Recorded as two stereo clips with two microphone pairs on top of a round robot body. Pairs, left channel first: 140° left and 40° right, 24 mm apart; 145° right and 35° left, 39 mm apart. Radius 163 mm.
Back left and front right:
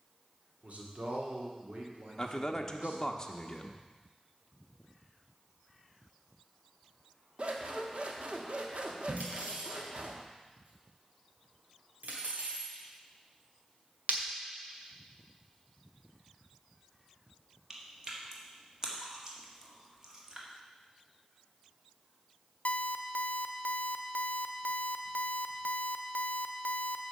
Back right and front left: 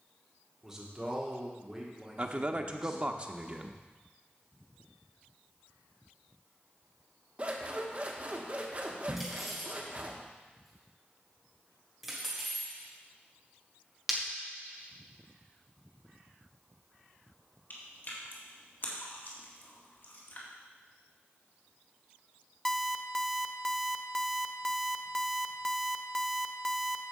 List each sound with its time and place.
0.6 s a man speaking: 30° right, 2 m
2.2 s a man speaking: 75° left, 0.9 m
7.4 s scissors: 10° right, 1.2 m
9.2 s cutlery clinking: 45° right, 1.8 m
14.1 s breaking glass: 50° right, 2.0 m
17.7 s chewing: 110° right, 2 m
22.6 s an alarm clock: 130° left, 0.7 m